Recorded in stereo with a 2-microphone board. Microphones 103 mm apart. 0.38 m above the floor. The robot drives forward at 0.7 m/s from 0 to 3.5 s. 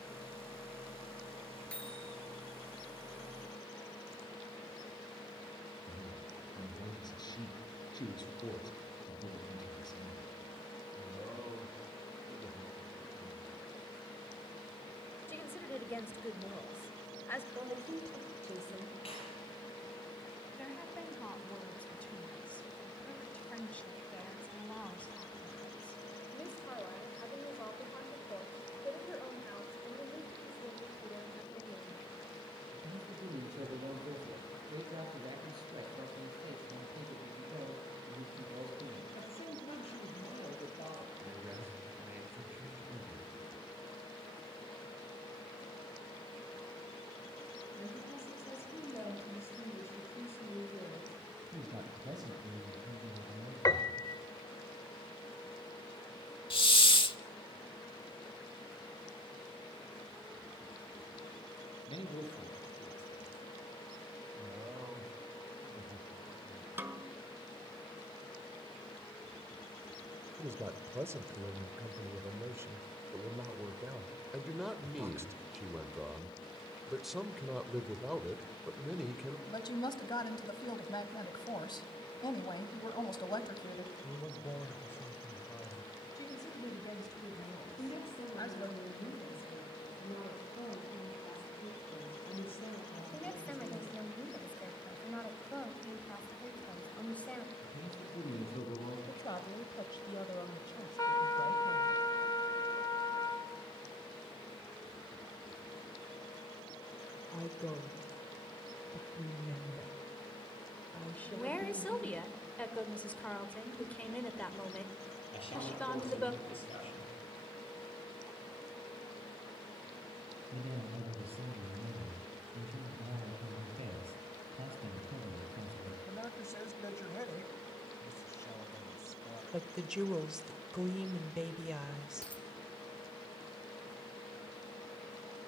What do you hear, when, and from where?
1.7 s a microwave: 10° left (ahead or behind), 4.5 m; by 2.1 s 15° left (ahead or behind), 4.5 m
5.8 s a man speaking: 45° left (ahead or behind), 5 m
10.9 s a man speaking: 30° left (ahead or behind), 6.5 m
15.3 s a woman speaking: 20° left (ahead or behind), 1.3 m
17.6 s a woman speaking: 30° right (ahead or behind), 1.7 m
19.1 s a clap: 70° left (ahead or behind), 9 m
20.6 s a woman speaking: 15° left (ahead or behind), 2.5 m
26.3 s a woman speaking: 20° left (ahead or behind), 1.6 m
32.7 s a man speaking: 45° right (ahead or behind), 6.5 m
39.1 s a woman speaking: 65° left (ahead or behind), 6.5 m
41.2 s a man speaking: 20° right (ahead or behind), 6.5 m
47.8 s a woman speaking: 25° left (ahead or behind), 6.5 m
51.5 s a man speaking: 40° right (ahead or behind), 2.5 m
53.6 s a piano: 35° left (ahead or behind), 1.2 m
56.5 s a hiss: 55° left (ahead or behind), 0.8 m
61.9 s a man speaking: 65° left (ahead or behind), 5 m
64.4 s a man speaking: 30° right (ahead or behind), 2.5 m
66.8 s a snare drum: 20° right (ahead or behind), 1.5 m
70.4 s a man speaking: 25° right (ahead or behind), 1.4 m
74.3 s a man speaking: centre (ahead or behind), 1.4 m
79.5 s a woman speaking: 45° left (ahead or behind), 2.0 m
84.0 s a man speaking: 25° left (ahead or behind), 1.9 m
86.2 s a woman speaking: 40° left (ahead or behind), 2.5 m
87.7 s a woman speaking: 65° left (ahead or behind), 7.5 m
93.1 s a woman speaking: 15° left (ahead or behind), 2.5 m
97.6 s a man speaking: 70° left (ahead or behind), 4.5 m
99.1 s a woman speaking: 45° left (ahead or behind), 1.4 m
101.0 s a trumpet: 35° left (ahead or behind), 3 m
107.3 s a woman speaking: 15° left (ahead or behind), 1.1 m
111.2 s a woman speaking: 15° left (ahead or behind), 1.6 m
115.3 s a man speaking: 65° left (ahead or behind), 8 m
120.5 s a man speaking: 75° right (ahead or behind), 6 m
126.0 s a man speaking: 30° left (ahead or behind), 1.7 m
129.5 s a woman speaking: 10° right (ahead or behind), 1.0 m
132.2 s a dropped coin: 10° left (ahead or behind), 1.7 m